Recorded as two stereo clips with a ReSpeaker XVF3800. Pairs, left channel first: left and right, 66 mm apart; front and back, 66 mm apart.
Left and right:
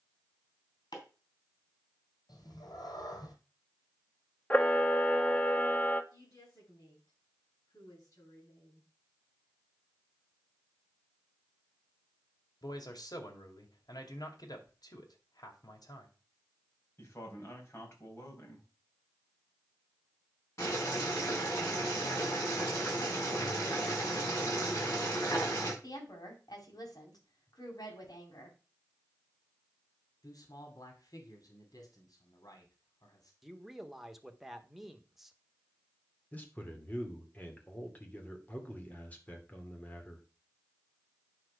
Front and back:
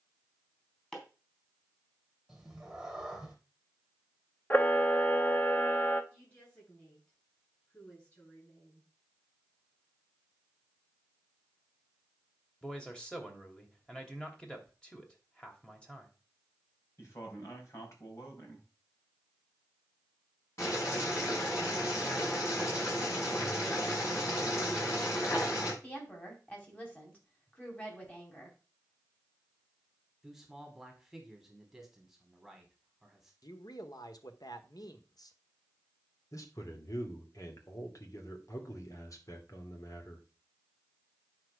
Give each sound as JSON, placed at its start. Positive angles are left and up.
{"t": 0.9, "sound": "chopping", "azimuth_deg": 80, "distance_m": 3.5}
{"t": 2.3, "sound": "a cat meowing", "azimuth_deg": 95, "distance_m": 2.0}
{"t": 4.5, "sound": "a camera shutter", "azimuth_deg": 40, "distance_m": 1.0}
{"t": 6.1, "sound": "a woman speaking", "azimuth_deg": 65, "distance_m": 8.0}
{"t": 12.6, "sound": "a man speaking", "azimuth_deg": 75, "distance_m": 2.5}
{"t": 17.0, "sound": "a man speaking", "azimuth_deg": 40, "distance_m": 4.5}
{"t": 20.6, "sound": "boiling", "azimuth_deg": 45, "distance_m": 6.0}
{"t": 25.8, "sound": "a woman speaking", "azimuth_deg": 65, "distance_m": 4.0}
{"t": 30.2, "sound": "a man speaking", "azimuth_deg": 95, "distance_m": 2.5}
{"t": 33.4, "sound": "a man speaking", "azimuth_deg": 0, "distance_m": 1.4}
{"t": 36.3, "sound": "a man speaking", "azimuth_deg": 25, "distance_m": 2.5}